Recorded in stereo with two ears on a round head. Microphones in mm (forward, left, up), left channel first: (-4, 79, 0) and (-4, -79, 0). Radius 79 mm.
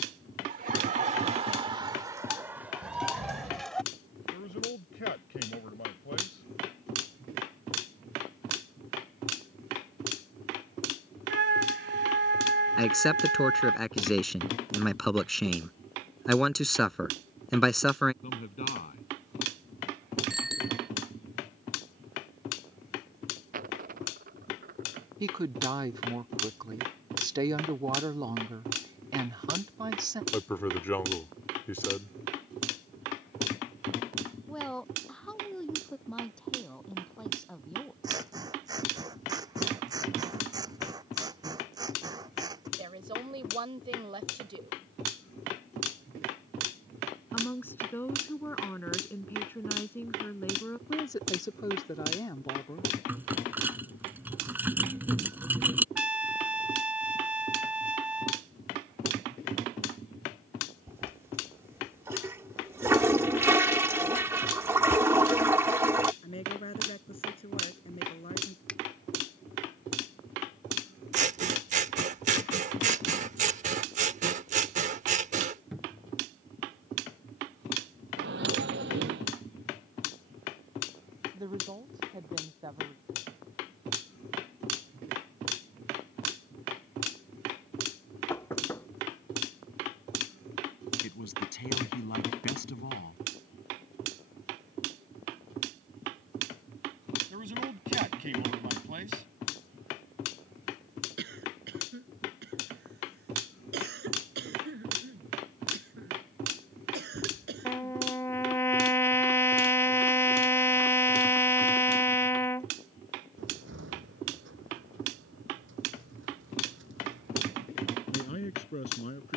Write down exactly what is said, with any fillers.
There was an old cat came over to my place. I accept the torture of accusation and my public shame. I want to suffer, and by suffering, some have died. He could dive more quickly, stay underwater longer, and hunt by scent. I prefer the jungle, he said. Well, how will you put my tail in place of yours? There is only one thing left to do. Amongst those who were honored in patronizing her labor of... Where is it they suppose that I am, Barbara? I may go rather recklessly to work and make a large... The result had been Favorit. It was the tale he liked best of all. There was an old cat came over to my place. May I express my appreciation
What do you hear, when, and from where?
0.5 s laughter: 50° right (ahead or behind); by 3.8 s 5° left (ahead or behind)
2.8 s a cupboard door: 40° right (ahead or behind)
4.3 s a man speaking: 65° left (ahead or behind)
11.3 s a flute: 65° right (ahead or behind)
12.8 s a man speaking: centre (ahead or behind)
18.2 s a man speaking: 40° left (ahead or behind)
20.3 s a bicycle bell: centre (ahead or behind)
23.5 s a dropped coin: 50° right (ahead or behind)
25.2 s a woman speaking: 25° right (ahead or behind)
30.3 s a man speaking: 15° left (ahead or behind)
34.5 s a woman speaking: 5° left (ahead or behind)
38.0 s scissors: 20° right (ahead or behind)
42.8 s a woman speaking: 30° right (ahead or behind)
47.3 s a woman speaking: 10° left (ahead or behind)
50.9 s a woman speaking: 20° left (ahead or behind)
53.1 s a rattle: 10° right (ahead or behind)
56.0 s a trumpet: 5° right (ahead or behind)
60.9 s a toilet flushing: 15° right (ahead or behind)
66.2 s a woman speaking: 35° left (ahead or behind)
68.7 s a finger snap: 5° left (ahead or behind)
71.1 s scissors: 45° right (ahead or behind)
75.7 s a cupboard door: centre (ahead or behind)
78.2 s a microwave: 65° right (ahead or behind)
81.3 s a woman speaking: 25° right (ahead or behind)
88.3 s knocking: 15° left (ahead or behind)
91.0 s a man speaking: 65° left (ahead or behind)
97.3 s a man speaking: 50° right (ahead or behind)
101.2 s a cough: 65° right (ahead or behind)
107.7 s a trumpet: 15° left (ahead or behind)
113.4 s a cupboard door: 75° right (ahead or behind)
118.1 s a man speaking: 40° left (ahead or behind)